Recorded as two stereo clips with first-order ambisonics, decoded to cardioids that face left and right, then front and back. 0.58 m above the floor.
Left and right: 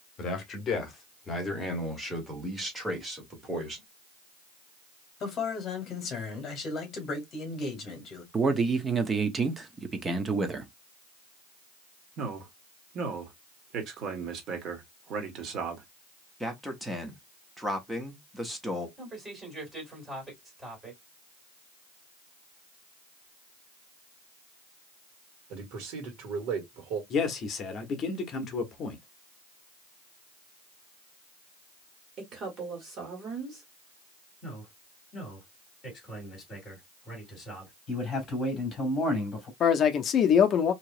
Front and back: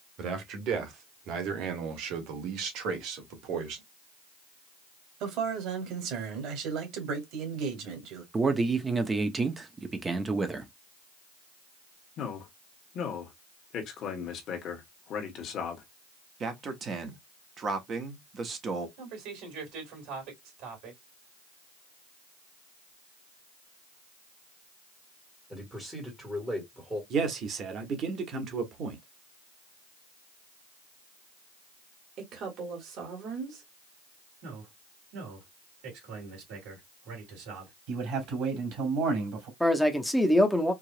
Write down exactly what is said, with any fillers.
but after death, neither animal showed the least trace of the poison. So far as I'm concerned, I should like to break the engagement, Julie. Toward the evening of the eighteenth, you began to wither. No, no, exclaimed Miss Baker, ready to sob. Chapter ten. Dropping the stole. Conversation drifted from topic to topic. And he proceeded to relate the whole... Yes, he said, I begin to come to a point. A couple of sovereigns? No, no, exclaimed Miss Baker, ready to sob. He would have to wait until morning before... As far as I can see, the open wall...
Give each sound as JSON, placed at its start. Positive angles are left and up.
{"t": 0.2, "sound": "a man speaking", "azimuth_deg": 140, "distance_m": 1.5}
{"t": 5.2, "sound": "a man speaking", "azimuth_deg": 150, "distance_m": 1.9}
{"t": 8.3, "sound": "a man speaking", "azimuth_deg": -130, "distance_m": 0.6}
{"t": 12.2, "sound": "a man speaking", "azimuth_deg": -50, "distance_m": 1.3}
{"t": 16.4, "sound": "a man speaking", "azimuth_deg": -170, "distance_m": 0.9}
{"t": 19.0, "sound": "a man speaking", "azimuth_deg": -170, "distance_m": 3.0}
{"t": 25.5, "sound": "a man speaking", "azimuth_deg": -95, "distance_m": 1.7}
{"t": 27.1, "sound": "a man speaking", "azimuth_deg": 140, "distance_m": 1.0}
{"t": 32.2, "sound": "a woman speaking", "azimuth_deg": -140, "distance_m": 1.8}
{"t": 34.4, "sound": "a man speaking", "azimuth_deg": 175, "distance_m": 3.0}
{"t": 37.9, "sound": "a man speaking", "azimuth_deg": 160, "distance_m": 3.0}
{"t": 39.6, "sound": "a man speaking", "azimuth_deg": 85, "distance_m": 0.6}